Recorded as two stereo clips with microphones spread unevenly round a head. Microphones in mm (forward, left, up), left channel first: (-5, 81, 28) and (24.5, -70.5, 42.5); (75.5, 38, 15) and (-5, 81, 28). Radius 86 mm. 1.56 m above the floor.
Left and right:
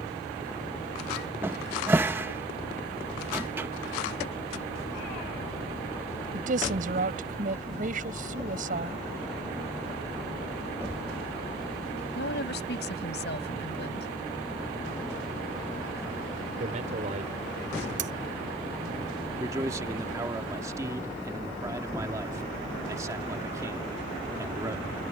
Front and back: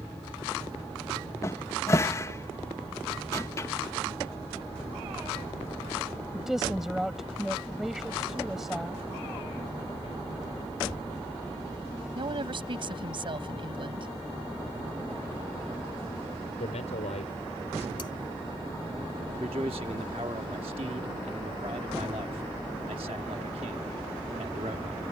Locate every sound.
1.4 s a cupboard door: 50° right
6.3 s a woman speaking: 120° right
12.2 s a woman speaking: 125° left
16.6 s a man speaking: 35° right
18.0 s cutlery clinking: 95° right
19.4 s a man speaking: 150° right